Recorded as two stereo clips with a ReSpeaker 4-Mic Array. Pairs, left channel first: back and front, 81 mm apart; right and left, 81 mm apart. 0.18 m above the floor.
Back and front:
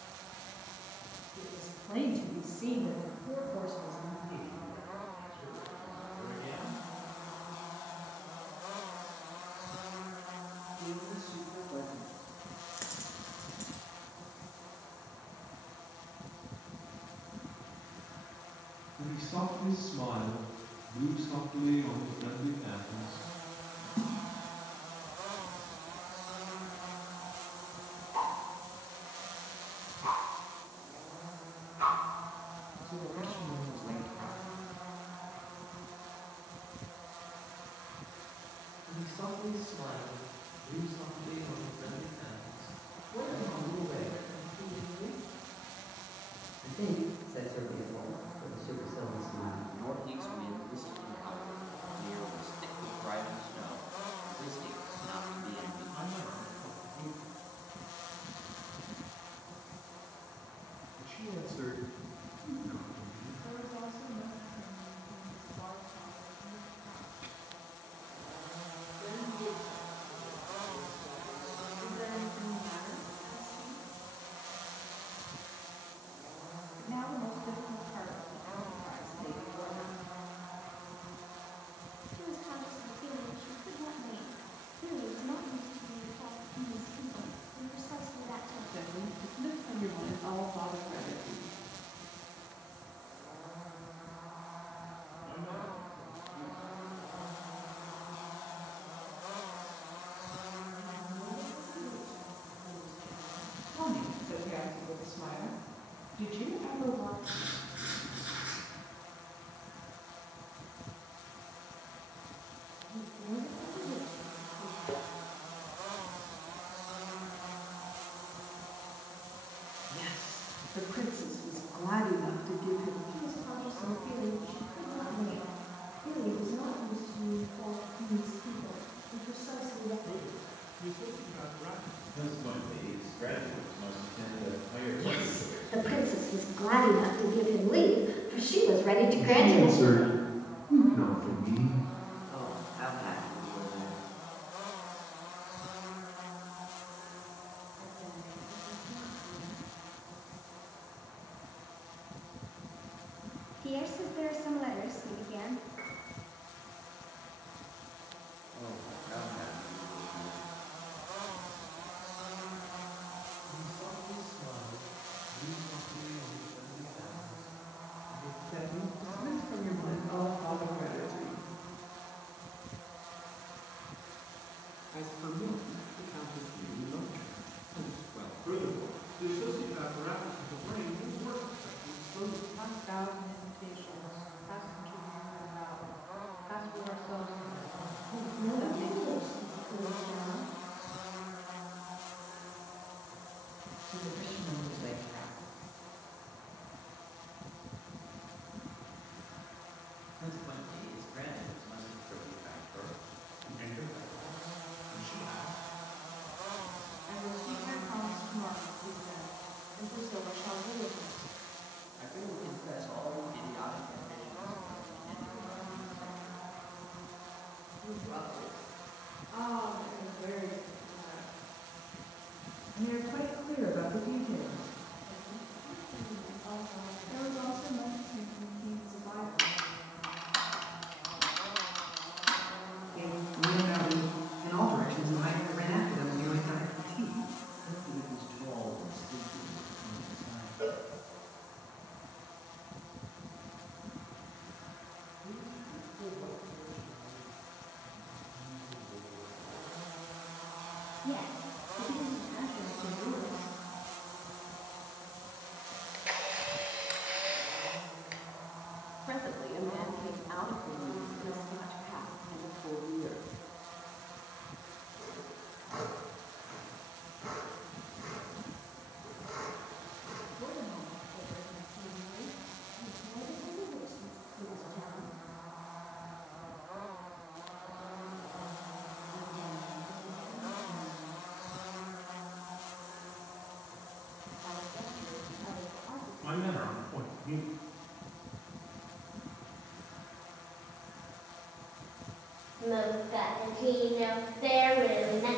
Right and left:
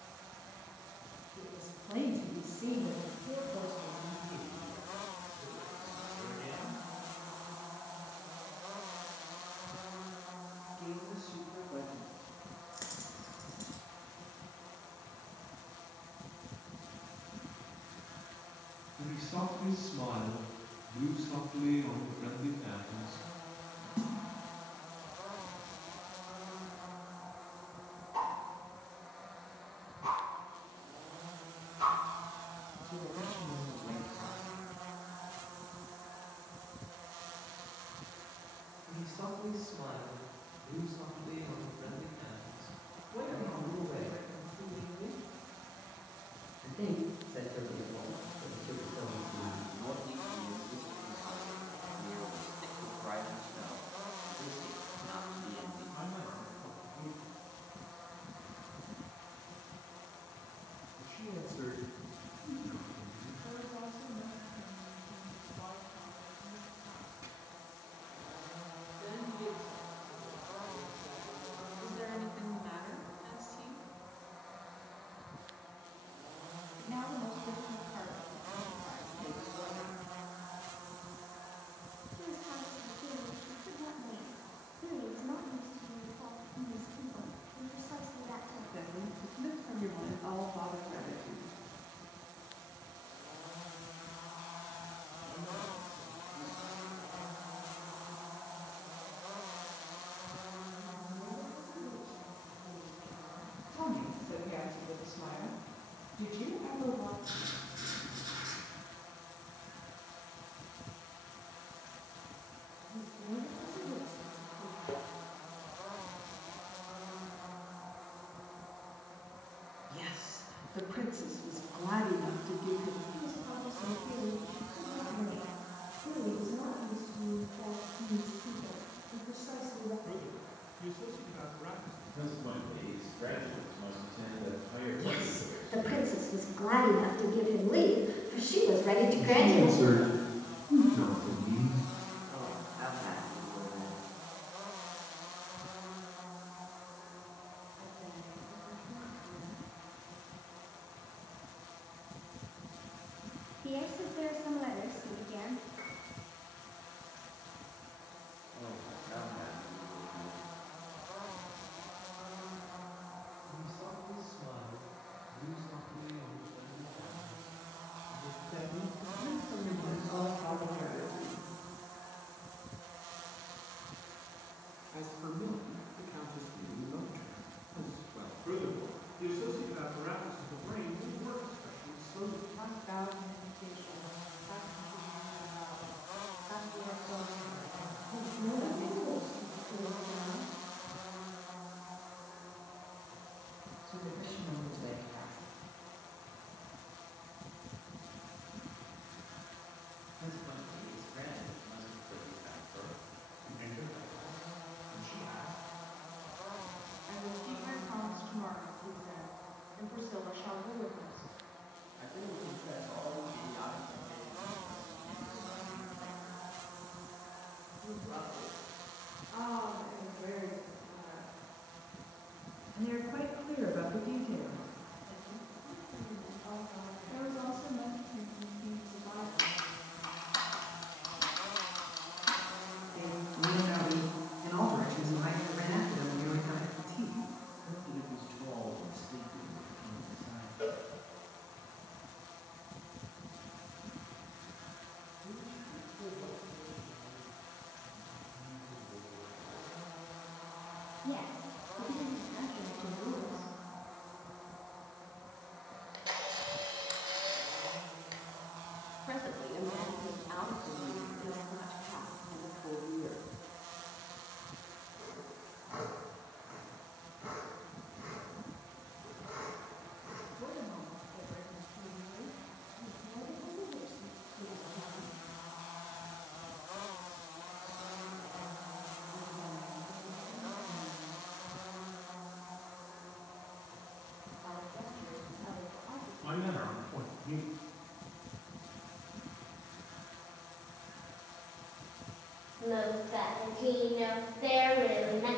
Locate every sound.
1.4 s a woman speaking: 150° left, 1.4 m; by 4.1 s 85° left, 2.5 m
4.2 s a man speaking: 170° right, 3.5 m
10.8 s a woman speaking: straight behind, 1.6 m
12.7 s a dropped coin: 130° right, 1.3 m
19.0 s a man speaking: straight behind, 3.5 m
24.0 s a snare drum: 130° left, 1.3 m
28.1 s a whoosh: 60° left, 2.0 m
32.8 s a man speaking: 45° right, 1.4 m
38.9 s a man speaking: 70° left, 3 m
43.1 s a man speaking: 155° left, 2.5 m
46.6 s a man speaking: 155° left, 2.5 m
49.7 s a man speaking: 65° left, 1.1 m
55.9 s a man speaking: 95° right, 1.3 m
61.0 s a man speaking: 105° right, 1.4 m
63.4 s a woman speaking: 145° right, 1.6 m
67.2 s chopping: 60° left, 0.7 m
69.0 s a woman speaking: 35° left, 3 m
71.8 s a woman speaking: 10° left, 1.2 m
76.8 s a woman speaking: 160° left, 1.3 m
82.2 s a woman speaking: 60° left, 1.2 m
88.7 s a woman speaking: 45° left, 1.0 m
95.2 s a man speaking: 75° left, 2.5 m
100.8 s a woman speaking: 90° left, 3 m
103.7 s a woman speaking: 120° right, 1.9 m
107.2 s writing: 70° left, 1.6 m
112.9 s a woman speaking: 105° left, 1.3 m
114.8 s a thud: 130° right, 1.3 m
119.9 s a woman speaking: 145° left, 1.3 m
123.1 s a woman speaking: 110° left, 1.8 m
130.1 s a man speaking: 35° right, 1.2 m
132.1 s a man speaking: 110° left, 2.5 m
135.0 s a woman speaking: 130° right, 1.5 m
139.2 s a man speaking: 125° left, 2 m
142.3 s a man speaking: 90° left, 1.9 m
147.8 s a woman speaking: 50° left, 1.7 m
153.6 s a woman speaking: 75° left, 1.0 m
155.8 s a piano: 130° left, 2 m
158.6 s a man speaking: 120° right, 3 m
163.5 s a man speaking: 85° left, 3.5 m
168.5 s a woman speaking: 150° right, 2.5 m
174.9 s a man speaking: 125° left, 1.7 m
178.4 s a man speaking: 60° left, 1.5 m
182.5 s a woman speaking: 135° right, 1.5 m
188.1 s a woman speaking: 50° left, 2.5 m
193.9 s a man speaking: 105° left, 2.5 m
200.2 s a man speaking: 110° left, 1.8 m
202.1 s a man speaking: 105° left, 2.5 m
207.1 s a woman speaking: 50° left, 1.3 m
212.0 s a man speaking: 75° left, 1.3 m
217.8 s a woman speaking: 65° left, 3 m
222.8 s a woman speaking: 155° left, 1.9 m
225.1 s a woman speaking: 160° right, 3 m
227.1 s a woman speaking: 140° right, 1.7 m
229.4 s typing on a keyboard: 90° right, 1.0 m
232.9 s a man speaking: 65° left, 2 m
237.6 s a man speaking: 170° right, 2.5 m
240.6 s a cowbell: 35° left, 1.2 m
245.2 s a man speaking: 25° left, 1.3 m
251.0 s a woman speaking: 115° right, 2.0 m
255.7 s a camera shutter: 70° left, 0.8 m
259.1 s a woman speaking: 145° right, 1.1 m
265.0 s sawing: 105° left, 1.6 m
270.4 s a man speaking: 175° left, 2.5 m
272.8 s a woman speaking: 25° left, 1.8 m
279.1 s a woman speaking: 65° left, 2.5 m
284.4 s a woman speaking: 70° left, 3.5 m
286.2 s a man speaking: 75° left, 3.5 m
292.6 s singing: 40° left, 3.5 m